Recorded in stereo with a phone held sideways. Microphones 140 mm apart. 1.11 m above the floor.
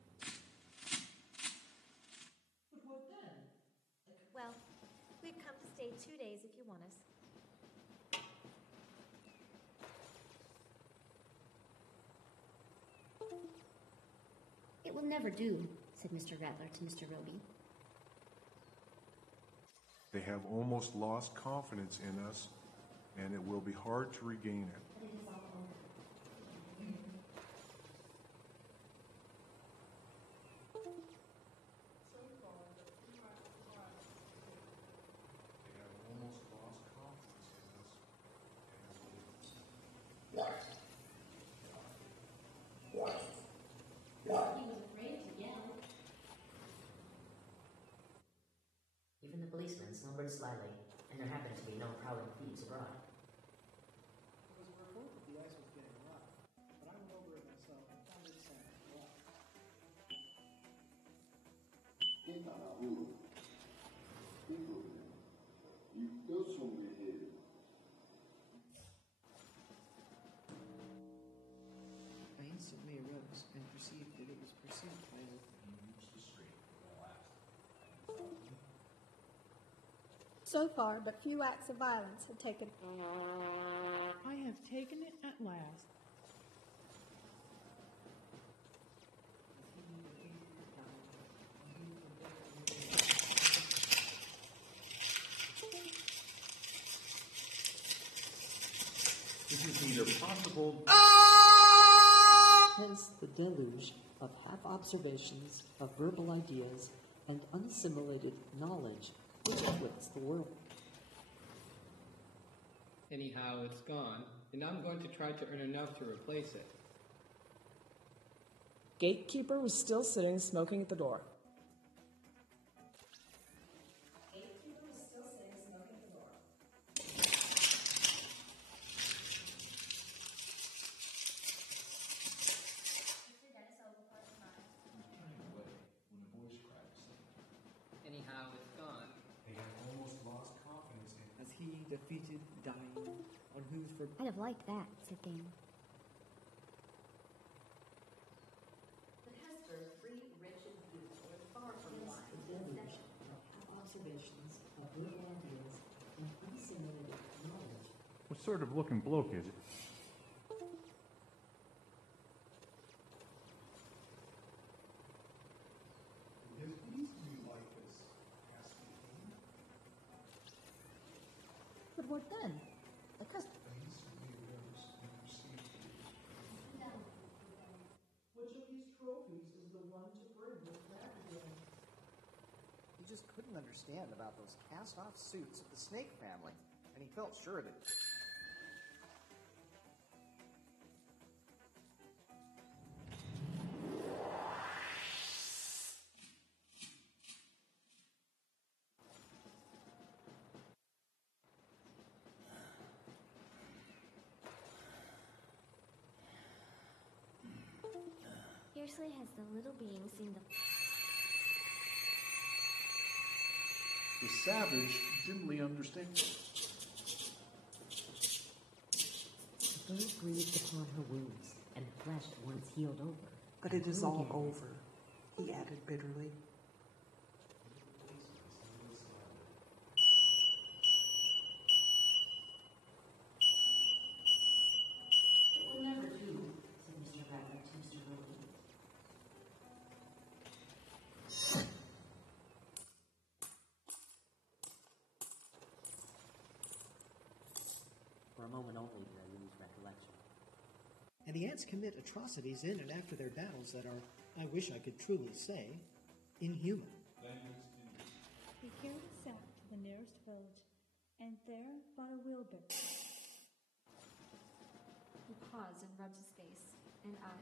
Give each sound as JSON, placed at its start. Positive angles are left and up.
{"t": 0.2, "sound": "a bird", "side_deg": 5, "distance_m": 1.0}
{"t": 2.7, "sound": "a woman speaking", "side_deg": -60, "distance_m": 9.0}
{"t": 4.3, "sound": "a woman speaking", "side_deg": 5, "distance_m": 1.0}
{"t": 8.1, "sound": "a snare drum", "side_deg": 55, "distance_m": 0.9}
{"t": 14.8, "sound": "a woman speaking", "side_deg": -80, "distance_m": 0.9}
{"t": 20.1, "sound": "a man speaking", "side_deg": 15, "distance_m": 0.7}
{"t": 24.9, "sound": "a woman speaking", "side_deg": -60, "distance_m": 4.5}
{"t": 26.8, "sound": "a whoosh", "side_deg": -60, "distance_m": 3.0}
{"t": 32.0, "sound": "a woman speaking", "side_deg": -55, "distance_m": 4.0}
{"t": 35.6, "sound": "a man speaking", "side_deg": -5, "distance_m": 6.0}
{"t": 39.4, "sound": "a pop", "side_deg": -75, "distance_m": 7.5}
{"t": 44.5, "sound": "a woman speaking", "side_deg": -65, "distance_m": 9.5}
{"t": 49.2, "sound": "a man speaking", "side_deg": -25, "distance_m": 4.5}
{"t": 54.5, "sound": "a man speaking", "side_deg": -70, "distance_m": 3.0}
{"t": 60.1, "sound": "a bell", "side_deg": 0, "distance_m": 0.8}
{"t": 62.3, "sound": "a man speaking", "side_deg": -45, "distance_m": 2.5}
{"t": 68.7, "sound": "chopping", "side_deg": 80, "distance_m": 5.5}
{"t": 70.5, "sound": "a microwave", "side_deg": 40, "distance_m": 4.5}
{"t": 72.4, "sound": "a man speaking", "side_deg": 70, "distance_m": 1.2}
{"t": 75.5, "sound": "a man speaking", "side_deg": 5, "distance_m": 7.0}
{"t": 80.5, "sound": "a woman speaking", "side_deg": 35, "distance_m": 0.6}
{"t": 82.8, "sound": "a trumpet", "side_deg": 45, "distance_m": 0.6}
{"t": 84.2, "sound": "a woman speaking", "side_deg": 65, "distance_m": 0.6}
{"t": 89.5, "sound": "a man speaking", "side_deg": -60, "distance_m": 2.0}
{"t": 92.7, "sound": "crumpling", "side_deg": -60, "distance_m": 1.2}
{"t": 99.5, "sound": "a man speaking", "side_deg": 20, "distance_m": 2.0}
{"t": 100.9, "sound": "a scream", "side_deg": -15, "distance_m": 1.1}
{"t": 102.8, "sound": "a man speaking", "side_deg": 40, "distance_m": 0.9}
{"t": 109.5, "sound": "a door slam", "side_deg": 45, "distance_m": 1.1}
{"t": 113.1, "sound": "a man speaking", "side_deg": 75, "distance_m": 1.5}
{"t": 119.0, "sound": "a woman speaking", "side_deg": -40, "distance_m": 0.5}
{"t": 124.3, "sound": "a woman speaking", "side_deg": -85, "distance_m": 8.5}
{"t": 127.0, "sound": "crumpling", "side_deg": 60, "distance_m": 1.5}
{"t": 133.2, "sound": "a woman speaking", "side_deg": 20, "distance_m": 7.5}
{"t": 134.9, "sound": "a man speaking", "side_deg": 45, "distance_m": 6.0}
{"t": 138.0, "sound": "a man speaking", "side_deg": 5, "distance_m": 2.5}
{"t": 139.4, "sound": "a man speaking", "side_deg": 85, "distance_m": 4.0}
{"t": 141.4, "sound": "a man speaking", "side_deg": -70, "distance_m": 1.1}
{"t": 144.2, "sound": "a woman speaking", "side_deg": -15, "distance_m": 0.5}
{"t": 149.2, "sound": "a woman speaking", "side_deg": 15, "distance_m": 4.0}
{"t": 151.9, "sound": "a man speaking", "side_deg": 75, "distance_m": 2.5}
{"t": 158.3, "sound": "a man speaking", "side_deg": 5, "distance_m": 0.6}
{"t": 159.6, "sound": "a rattle", "side_deg": -80, "distance_m": 10.0}
{"t": 166.4, "sound": "a man speaking", "side_deg": 70, "distance_m": 5.0}
{"t": 172.0, "sound": "a woman speaking", "side_deg": 25, "distance_m": 0.6}
{"t": 173.6, "sound": "a man speaking", "side_deg": -75, "distance_m": 5.0}
{"t": 176.4, "sound": "a woman speaking", "side_deg": 70, "distance_m": 5.5}
{"t": 178.3, "sound": "a woman speaking", "side_deg": -50, "distance_m": 8.0}
{"t": 183.0, "sound": "a man speaking", "side_deg": -20, "distance_m": 0.9}
{"t": 187.8, "sound": "a bicycle bell", "side_deg": 15, "distance_m": 3.5}
{"t": 192.7, "sound": "a whoosh", "side_deg": -15, "distance_m": 3.0}
{"t": 196.1, "sound": "a bird", "side_deg": 55, "distance_m": 2.5}
{"t": 202.4, "sound": "a gasp", "side_deg": -75, "distance_m": 5.0}
{"t": 208.8, "sound": "a woman speaking", "side_deg": 0, "distance_m": 0.9}
{"t": 210.5, "sound": "a phone ringing", "side_deg": -40, "distance_m": 5.0}
{"t": 214.2, "sound": "a man speaking", "side_deg": -10, "distance_m": 1.5}
{"t": 216.2, "sound": "writing", "side_deg": -50, "distance_m": 1.3}
{"t": 219.8, "sound": "a woman speaking", "side_deg": 0, "distance_m": 0.8}
{"t": 223.6, "sound": "a woman speaking", "side_deg": -20, "distance_m": 1.0}
{"t": 227.6, "sound": "a man speaking", "side_deg": -75, "distance_m": 5.0}
{"t": 230.0, "sound": "an alarm", "side_deg": 60, "distance_m": 2.5}
{"t": 235.6, "sound": "a woman speaking", "side_deg": -35, "distance_m": 8.0}
{"t": 241.3, "sound": "a thud", "side_deg": 25, "distance_m": 0.5}
{"t": 242.8, "sound": "a dropped coin", "side_deg": 10, "distance_m": 1.2}
{"t": 248.4, "sound": "a man speaking", "side_deg": 30, "distance_m": 1.0}
{"t": 251.3, "sound": "a man speaking", "side_deg": 70, "distance_m": 0.6}
{"t": 257.2, "sound": "a man speaking", "side_deg": 40, "distance_m": 6.0}
{"t": 258.6, "sound": "a woman speaking", "side_deg": 55, "distance_m": 0.9}
{"t": 262.7, "sound": "frying", "side_deg": -65, "distance_m": 0.7}
{"t": 265.3, "sound": "a woman speaking", "side_deg": 0, "distance_m": 1.7}